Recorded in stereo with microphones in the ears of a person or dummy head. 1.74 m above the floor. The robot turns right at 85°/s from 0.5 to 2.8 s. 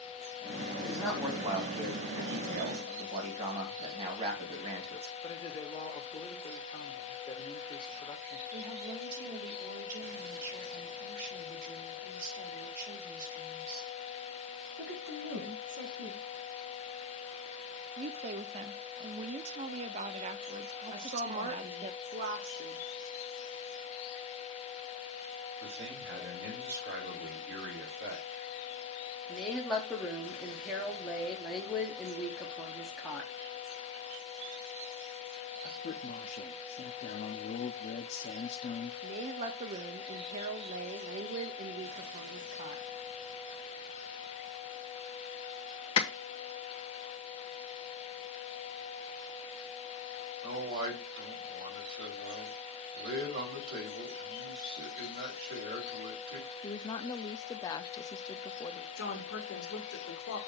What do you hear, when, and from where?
0.8 s a man speaking: 155° left, 2.5 m; by 5.1 s 35° right, 2.5 m
5.2 s a man speaking: 30° left (ahead or behind), 1.8 m
8.5 s a woman speaking: 55° right (ahead or behind), 2.5 m
14.8 s a woman speaking: 85° right, 2.5 m
18.0 s a woman speaking: 40° right (ahead or behind), 0.6 m
20.9 s a woman speaking: 50° right (ahead or behind), 0.8 m
25.6 s a man speaking: 65° right (ahead or behind), 3.5 m
29.3 s a woman speaking: 5° right (ahead or behind), 1.0 m
35.6 s a man speaking: 50° left (ahead or behind), 0.7 m
39.0 s a woman speaking: 45° right (ahead or behind), 0.6 m
46.0 s a clap: 30° left (ahead or behind), 1.1 m
50.4 s a man speaking: 55° right (ahead or behind), 4 m
56.6 s a woman speaking: 25° left (ahead or behind), 0.6 m
59.0 s a woman speaking: 65° left (ahead or behind), 1.6 m